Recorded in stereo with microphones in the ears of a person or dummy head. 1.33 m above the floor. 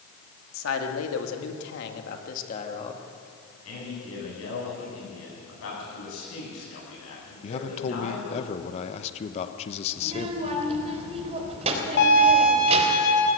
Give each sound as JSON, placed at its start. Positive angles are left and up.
{"t": 0.5, "sound": "a man speaking", "side_deg": 90, "distance_m": 2.5}
{"t": 3.6, "sound": "a man speaking", "side_deg": 80, "distance_m": 10.0}
{"t": 7.4, "sound": "a man speaking", "side_deg": 40, "distance_m": 1.0}
{"t": 10.0, "sound": "a child speaking", "side_deg": -30, "distance_m": 3.5}
{"t": 12.0, "sound": "a violin", "side_deg": 65, "distance_m": 6.5}